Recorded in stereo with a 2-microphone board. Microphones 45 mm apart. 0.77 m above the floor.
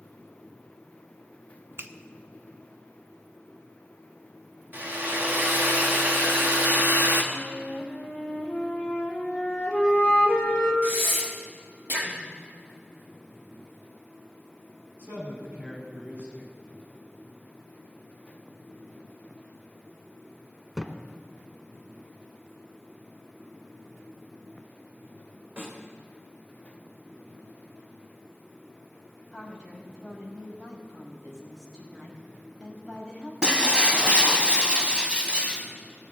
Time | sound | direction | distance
1.8 | a finger snap | 60° right (ahead or behind) | 0.7 m
4.7 | a hair dryer | 40° right (ahead or behind) | 1.1 m
7.3 | a flute | 20° left (ahead or behind) | 2 m
10.8 | breathing | 55° right (ahead or behind) | 1.8 m
15.0 | a man speaking | 45° right (ahead or behind) | 5.5 m
20.8 | a thud | centre (ahead or behind) | 1.1 m
25.6 | a snare drum | 50° right (ahead or behind) | 3.5 m
29.3 | a woman speaking | 15° right (ahead or behind) | 4.5 m
33.4 | breaking glass | 20° right (ahead or behind) | 1.7 m